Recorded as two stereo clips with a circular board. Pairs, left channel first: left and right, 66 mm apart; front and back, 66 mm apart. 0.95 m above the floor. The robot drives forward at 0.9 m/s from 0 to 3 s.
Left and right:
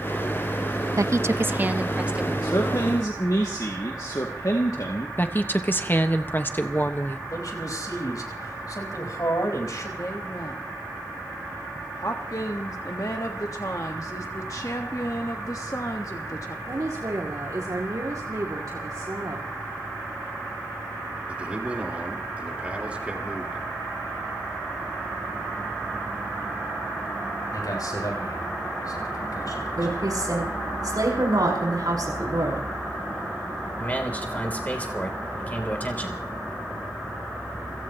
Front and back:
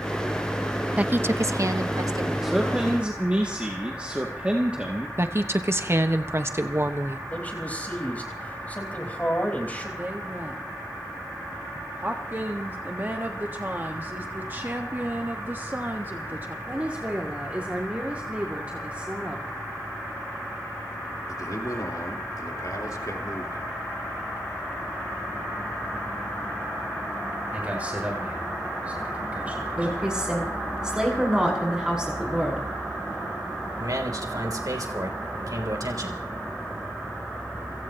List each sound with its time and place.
1.0 s a woman speaking: 115° right, 0.6 m; by 2.3 s 160° right, 1.5 m
2.4 s a man speaking: 95° left, 2 m; by 5.1 s 110° left, 2 m
5.2 s a woman speaking: 140° left, 1.2 m
7.3 s a man speaking: 65° left, 4.5 m
10.0 s a woman speaking: 120° left, 1.5 m
16.7 s a woman speaking: 115° right, 2.5 m
21.3 s a man speaking: 20° right, 4 m
27.5 s a man speaking: 110° left, 7 m
29.8 s a woman speaking: 105° right, 7 m
33.8 s a man speaking: 155° left, 3 m